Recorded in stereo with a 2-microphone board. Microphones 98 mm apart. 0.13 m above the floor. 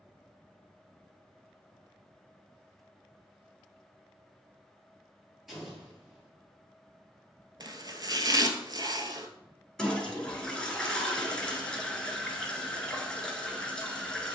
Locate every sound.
5.5 s an explosion: centre (ahead or behind), 3.5 m
7.6 s chopping: 45° right (ahead or behind), 0.7 m
9.8 s a toilet flushing: 10° left (ahead or behind), 1.2 m